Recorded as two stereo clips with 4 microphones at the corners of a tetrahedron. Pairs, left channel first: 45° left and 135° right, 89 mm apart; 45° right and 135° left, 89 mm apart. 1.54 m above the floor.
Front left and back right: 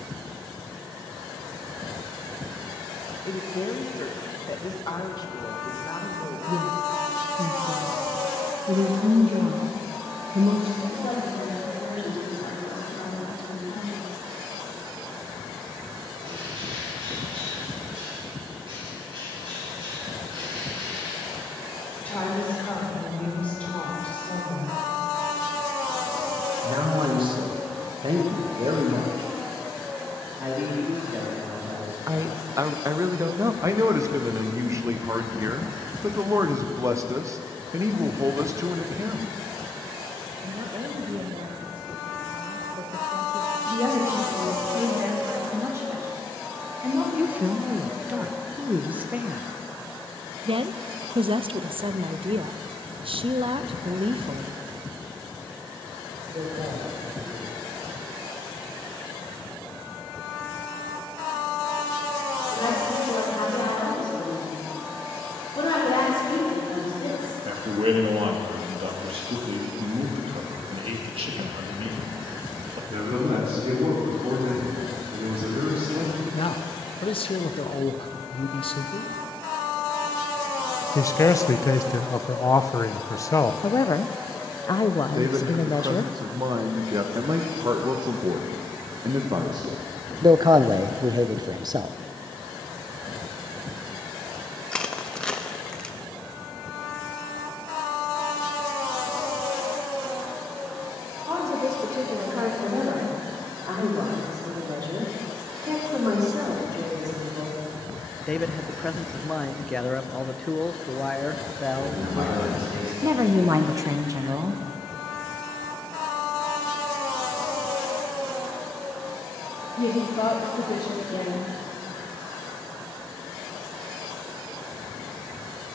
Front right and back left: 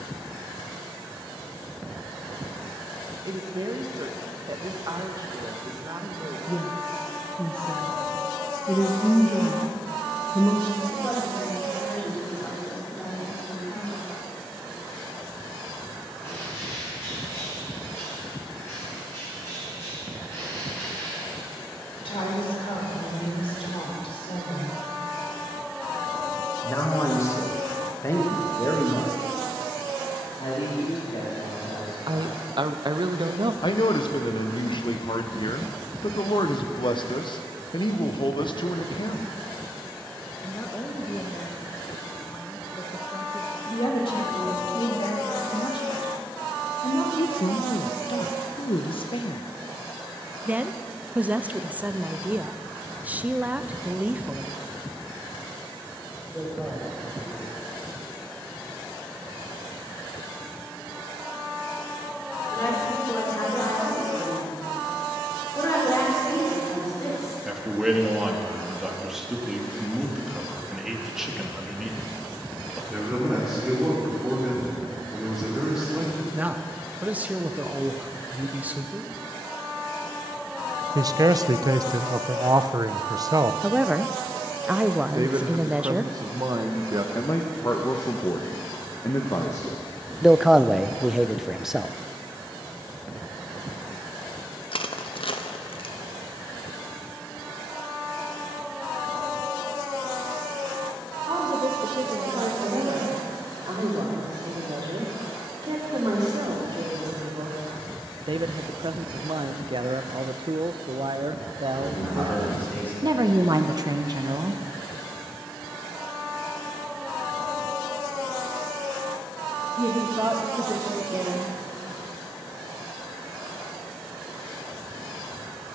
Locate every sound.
3.2 s a woman speaking: 90° left, 1.5 m
6.5 s a woman speaking: 120° right, 1.3 m
10.9 s a woman speaking: 25° left, 4 m
16.2 s a bird: 110° right, 7.5 m
22.0 s a woman speaking: 30° right, 4 m
26.6 s a man speaking: 105° right, 1.8 m
30.4 s a man speaking: 70° right, 3.5 m
32.1 s a man speaking: 170° left, 0.8 m
33.6 s a man speaking: 80° right, 1.1 m
40.4 s a woman speaking: 110° right, 1.3 m
43.7 s a woman speaking: 75° right, 3 m
47.1 s a woman speaking: 65° right, 1.1 m
50.5 s a woman speaking: 150° right, 0.6 m
56.3 s a man speaking: 135° right, 6.5 m
62.5 s a woman speaking: 10° left, 4.5 m
67.5 s a man speaking: 140° right, 2 m
72.9 s a man speaking: 140° right, 3.5 m
76.3 s a man speaking: 60° left, 1.0 m
81.0 s a man speaking: 95° left, 0.6 m
83.6 s a woman speaking: 60° left, 0.5 m
85.1 s a man speaking: 175° right, 1.1 m
87.2 s a man speaking: 100° right, 1.1 m
90.2 s a man speaking: 140° right, 0.5 m
94.7 s crushing: 35° right, 0.7 m
101.3 s a woman speaking: 170° left, 3 m
102.6 s a woman speaking: straight behind, 4.5 m
108.3 s a man speaking: 125° left, 0.7 m
111.7 s a man speaking: 115° right, 4.5 m
113.0 s a woman speaking: 175° left, 0.9 m
119.8 s a woman speaking: 75° left, 1.5 m